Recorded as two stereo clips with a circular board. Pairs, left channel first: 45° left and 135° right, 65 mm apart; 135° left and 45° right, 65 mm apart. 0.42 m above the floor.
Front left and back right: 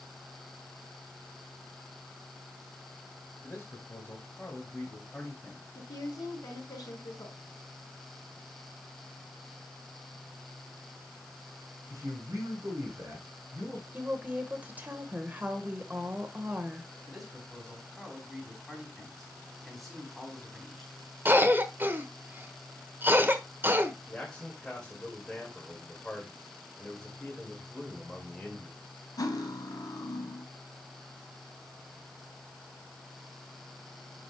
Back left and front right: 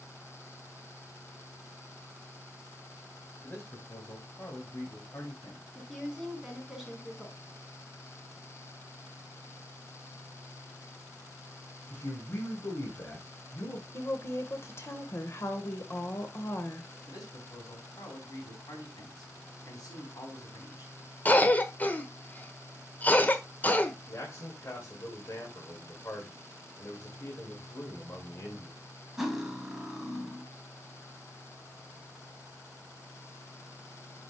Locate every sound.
3.4 s a man speaking: 80° left, 2 m; by 5.7 s 120° left, 2.5 m
5.8 s a woman speaking: 40° left, 3.5 m
11.9 s a man speaking: 170° right, 5 m
13.9 s a woman speaking: 165° left, 1.4 m
17.1 s a man speaking: 130° left, 3.5 m
21.2 s a cough: 175° right, 1.0 m
24.1 s a man speaking: 120° left, 1.8 m
29.2 s cutlery clinking: 40° left, 1.5 m